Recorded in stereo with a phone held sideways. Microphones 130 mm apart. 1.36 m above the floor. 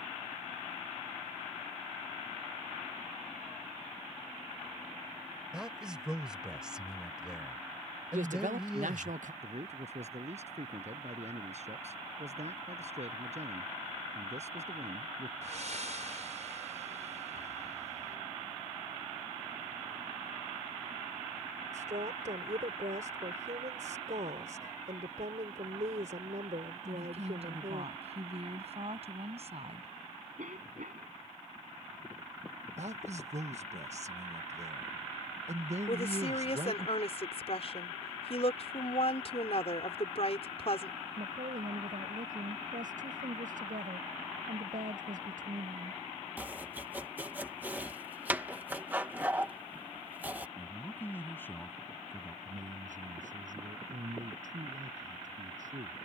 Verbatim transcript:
That is Rosebreast singing up there. It has developed national cut. The route, which was the least frequented by the enemy's ships, was that by the Strait of Magellan, and this was the one with... Strapped on either breast were human skulls, and depending from these a number of dried human hair. He veered far to one side. That is Rosebreast singing up there. And there With a serious right and earnest expression, he looked from one to another of the bright, pleasant... Napoleon, without looking, pressed two fingers together, and the badge was between them. Looking at herself, for that Mélange's were only too likely to be true.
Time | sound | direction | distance
5.5 | a man speaking | 5° right (ahead or behind) | ?
8.1 | a man speaking | 75° right (ahead or behind) | ?
9.4 | a man speaking | 55° right (ahead or behind) | ?
15.4 | breathing | 60° right (ahead or behind) | ?
21.7 | a woman speaking | 70° right (ahead or behind) | ?
26.9 | a woman speaking | 50° right (ahead or behind) | ?
30.4 | a cough | 75° right (ahead or behind) | ?
32.8 | a man speaking | 60° right (ahead or behind) | ?
35.9 | a woman speaking | 50° left (ahead or behind) | ?
41.2 | a woman speaking | 90° right | ?
46.4 | chopping | 15° right (ahead or behind) | ?
50.6 | a man speaking | 15° left (ahead or behind) | ?
52.5 | a man speaking | 70° right (ahead or behind) | ?